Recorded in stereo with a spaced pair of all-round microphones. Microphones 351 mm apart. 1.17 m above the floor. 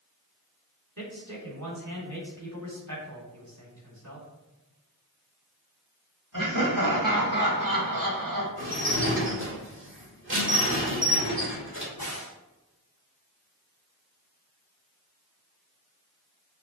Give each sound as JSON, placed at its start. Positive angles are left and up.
{"t": 1.0, "sound": "a man speaking", "side_deg": -55, "distance_m": 3.0}
{"t": 6.3, "sound": "laughter", "side_deg": -65, "distance_m": 1.9}
{"t": 8.6, "sound": "dishes clattering", "side_deg": -35, "distance_m": 2.0}
{"t": 12.0, "sound": "a crack", "side_deg": 80, "distance_m": 1.8}